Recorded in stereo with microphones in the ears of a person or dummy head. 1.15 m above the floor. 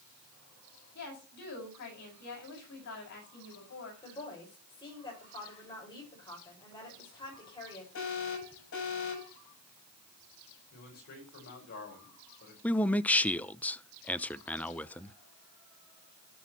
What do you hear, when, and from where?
0.9 s a woman speaking: 55° left (ahead or behind), 6.5 m
4.0 s a woman speaking: 25° left (ahead or behind), 5.5 m
8.0 s an alarm: 60° left (ahead or behind), 9.5 m
10.7 s a man speaking: 50° left (ahead or behind), 4.5 m
12.6 s a man speaking: 5° left (ahead or behind), 0.6 m